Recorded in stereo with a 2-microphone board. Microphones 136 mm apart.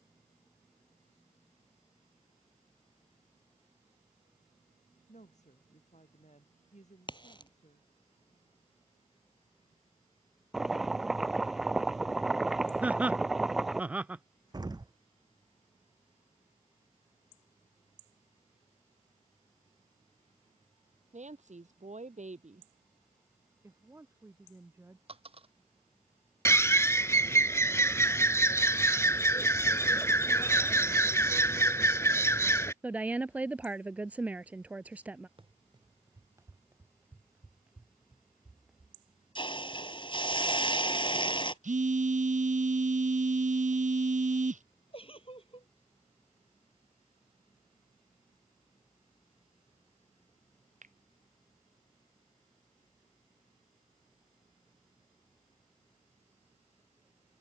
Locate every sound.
5.1 s a woman speaking: 60° left (ahead or behind)
7.1 s a crack: 35° left (ahead or behind)
10.5 s chopping: 5° right (ahead or behind)
12.8 s laughter: 10° right (ahead or behind)
14.5 s an explosion: 30° right (ahead or behind)
21.1 s a woman speaking: 60° right (ahead or behind)
23.6 s a woman speaking: 20° right (ahead or behind)
25.1 s a dropped coin: 45° right (ahead or behind)
26.4 s a bird: 20° left (ahead or behind)
32.8 s a woman speaking: 10° right (ahead or behind)
35.4 s running footsteps: 40° right (ahead or behind); by 39.0 s centre (ahead or behind)
39.4 s a hiss: 40° left (ahead or behind)
41.6 s a phone buzzing: 65° right (ahead or behind)
44.9 s a giggle: 45° left (ahead or behind)
50.8 s a finger snap: 65° right (ahead or behind)